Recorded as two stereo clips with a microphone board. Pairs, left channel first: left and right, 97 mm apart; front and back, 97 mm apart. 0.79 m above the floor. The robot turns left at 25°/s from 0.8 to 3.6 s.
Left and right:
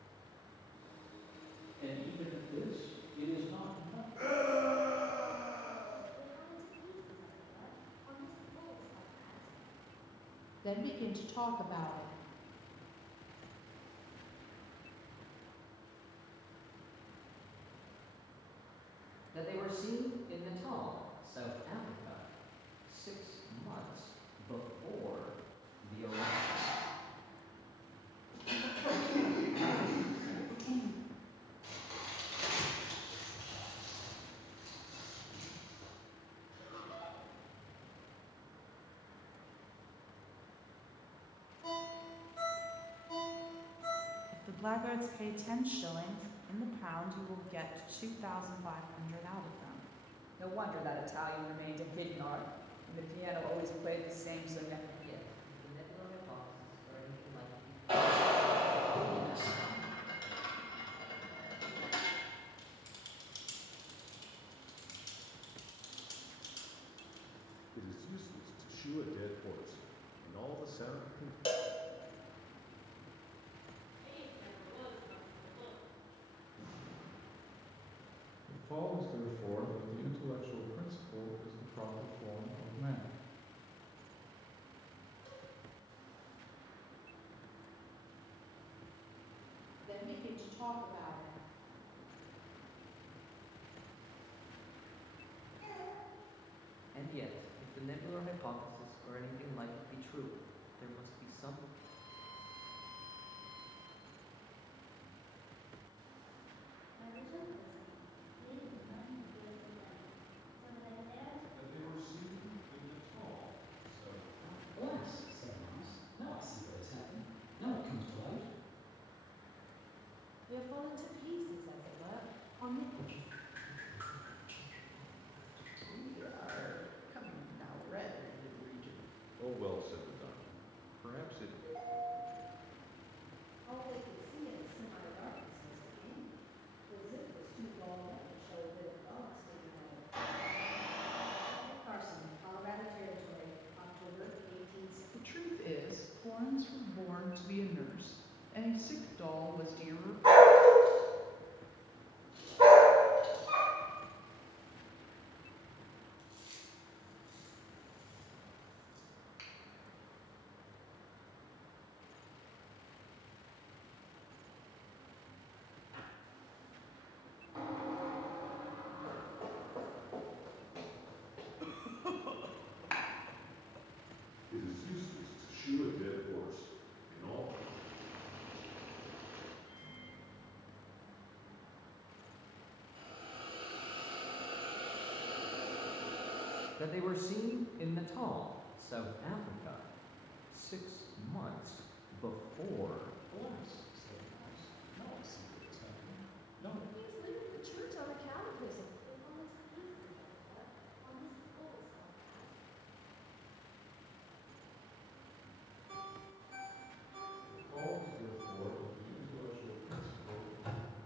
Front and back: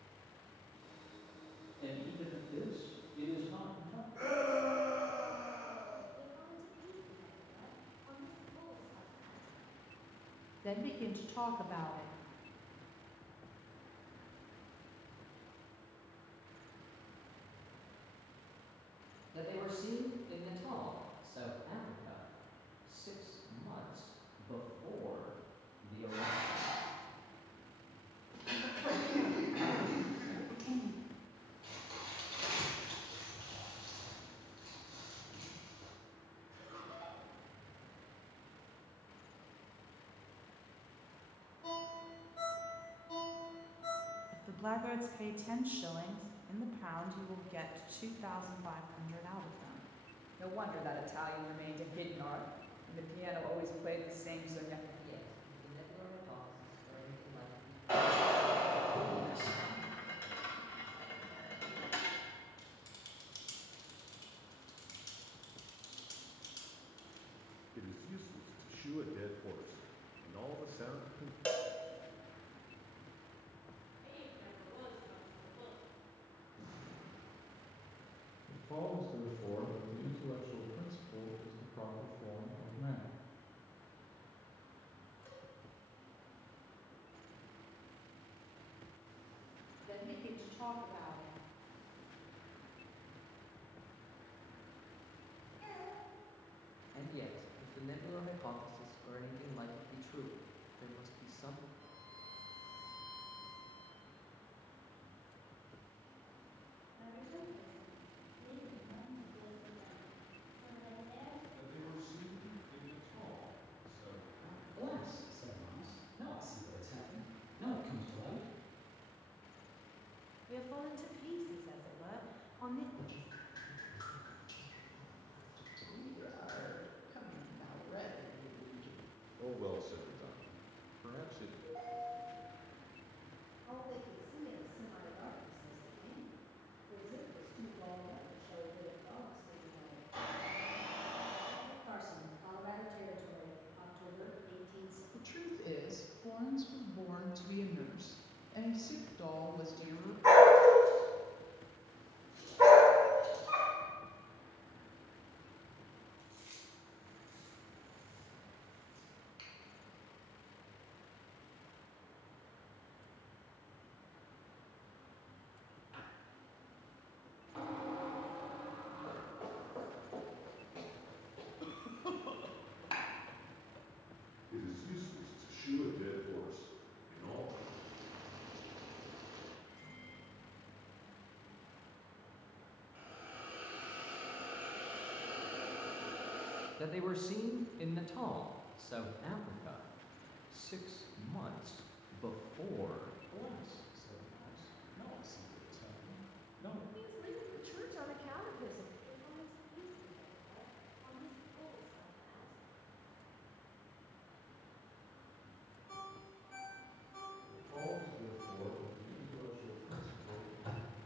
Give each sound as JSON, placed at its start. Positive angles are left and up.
{"t": 1.8, "sound": "a man speaking", "azimuth_deg": -55, "distance_m": 1.9}
{"t": 4.2, "sound": "a shout", "azimuth_deg": -125, "distance_m": 2.5}
{"t": 6.2, "sound": "a woman speaking", "azimuth_deg": 140, "distance_m": 1.2}
{"t": 10.6, "sound": "a woman speaking", "azimuth_deg": 70, "distance_m": 0.6}
{"t": 14.3, "sound": "tearing paper", "azimuth_deg": 15, "distance_m": 0.7}
{"t": 19.3, "sound": "a man speaking", "azimuth_deg": -160, "distance_m": 1.1}
{"t": 26.1, "sound": "dishes clattering", "azimuth_deg": -125, "distance_m": 2.0}
{"t": 28.3, "sound": "throat clearing", "azimuth_deg": 100, "distance_m": 1.4}
{"t": 31.6, "sound": "a crack", "azimuth_deg": -145, "distance_m": 2.5}
{"t": 36.5, "sound": "laughter", "azimuth_deg": 125, "distance_m": 1.2}
{"t": 41.6, "sound": "a ringtone", "azimuth_deg": 40, "distance_m": 1.3}
{"t": 44.3, "sound": "a woman speaking", "azimuth_deg": -140, "distance_m": 0.5}
{"t": 50.4, "sound": "a woman speaking", "azimuth_deg": -130, "distance_m": 0.7}
{"t": 54.9, "sound": "a man speaking", "azimuth_deg": -160, "distance_m": 0.9}
{"t": 57.9, "sound": "a drill", "azimuth_deg": -115, "distance_m": 2.5}
{"t": 59.2, "sound": "a rattle", "azimuth_deg": 65, "distance_m": 0.7}
{"t": 62.6, "sound": "typing on a keyboard", "azimuth_deg": 45, "distance_m": 0.9}
{"t": 67.8, "sound": "a man speaking", "azimuth_deg": 110, "distance_m": 0.5}
{"t": 71.5, "sound": "a cowbell", "azimuth_deg": 75, "distance_m": 0.7}
{"t": 74.0, "sound": "a woman speaking", "azimuth_deg": -120, "distance_m": 2.5}
{"t": 76.6, "sound": "an explosion", "azimuth_deg": -165, "distance_m": 1.2}
{"t": 78.5, "sound": "a man speaking", "azimuth_deg": 5, "distance_m": 0.7}
{"t": 85.2, "sound": "a cowbell", "azimuth_deg": 70, "distance_m": 1.3}
{"t": 89.9, "sound": "a woman speaking", "azimuth_deg": -70, "distance_m": 1.5}
{"t": 95.6, "sound": "a child speaking", "azimuth_deg": 75, "distance_m": 1.3}
{"t": 96.9, "sound": "a man speaking", "azimuth_deg": 30, "distance_m": 0.7}
{"t": 101.8, "sound": "a violin", "azimuth_deg": -95, "distance_m": 2.0}
{"t": 107.0, "sound": "a woman speaking", "azimuth_deg": -120, "distance_m": 1.8}
{"t": 111.5, "sound": "a man speaking", "azimuth_deg": -135, "distance_m": 2.5}
{"t": 114.8, "sound": "a man speaking", "azimuth_deg": 115, "distance_m": 2.0}
{"t": 120.5, "sound": "a woman speaking", "azimuth_deg": -80, "distance_m": 0.8}
{"t": 123.0, "sound": "dripping", "azimuth_deg": -25, "distance_m": 0.6}
{"t": 125.9, "sound": "a man speaking", "azimuth_deg": -20, "distance_m": 1.0}
{"t": 129.4, "sound": "a man speaking", "azimuth_deg": -155, "distance_m": 0.5}
{"t": 131.6, "sound": "a ringtone", "azimuth_deg": -140, "distance_m": 2.5}
{"t": 133.7, "sound": "a woman speaking", "azimuth_deg": -155, "distance_m": 1.1}
{"t": 140.1, "sound": "a blender", "azimuth_deg": 175, "distance_m": 2.5}
{"t": 141.6, "sound": "a woman speaking", "azimuth_deg": -165, "distance_m": 1.7}
{"t": 145.1, "sound": "a woman speaking", "azimuth_deg": 30, "distance_m": 0.8}
{"t": 150.2, "sound": "a dog barking", "azimuth_deg": -125, "distance_m": 1.0}
{"t": 156.2, "sound": "chewing", "azimuth_deg": -115, "distance_m": 1.3}
{"t": 159.4, "sound": "a finger snap", "azimuth_deg": -150, "distance_m": 1.2}
{"t": 165.9, "sound": "a squeak", "azimuth_deg": -105, "distance_m": 1.0}
{"t": 169.0, "sound": "footsteps", "azimuth_deg": -100, "distance_m": 2.5}
{"t": 171.6, "sound": "a cough", "azimuth_deg": -30, "distance_m": 0.6}
{"t": 172.9, "sound": "a clap", "azimuth_deg": 15, "distance_m": 1.1}
{"t": 174.5, "sound": "a man speaking", "azimuth_deg": -140, "distance_m": 2.5}
{"t": 177.5, "sound": "boiling", "azimuth_deg": -155, "distance_m": 0.6}
{"t": 179.7, "sound": "a microwave", "azimuth_deg": -135, "distance_m": 1.2}
{"t": 182.9, "sound": "a hiss", "azimuth_deg": -110, "distance_m": 0.6}
{"t": 186.8, "sound": "a man speaking", "azimuth_deg": 70, "distance_m": 0.5}
{"t": 193.3, "sound": "a man speaking", "azimuth_deg": 45, "distance_m": 1.0}
{"t": 196.9, "sound": "a woman speaking", "azimuth_deg": 110, "distance_m": 0.8}
{"t": 199.0, "sound": "a woman speaking", "azimuth_deg": -105, "distance_m": 2.5}
{"t": 205.9, "sound": "a ringtone", "azimuth_deg": -70, "distance_m": 1.6}
{"t": 207.5, "sound": "a man speaking", "azimuth_deg": -135, "distance_m": 2.5}
{"t": 209.9, "sound": "running footsteps", "azimuth_deg": 180, "distance_m": 1.5}